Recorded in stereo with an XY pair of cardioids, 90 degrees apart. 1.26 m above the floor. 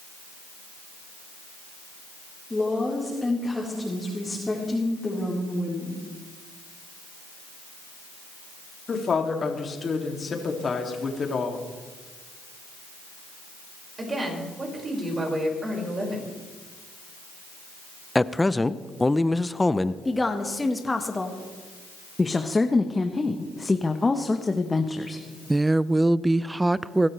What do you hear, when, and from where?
2.5 s a woman speaking: 15° left, 4 m
8.9 s a woman speaking: 45° left, 2.5 m
14.0 s a woman speaking: 35° right, 5.5 m
18.1 s a man speaking: 15° left, 0.6 m
20.1 s a woman speaking: 15° left, 1.6 m
22.2 s a woman speaking: 20° left, 1.0 m
25.5 s a woman speaking: 20° right, 0.5 m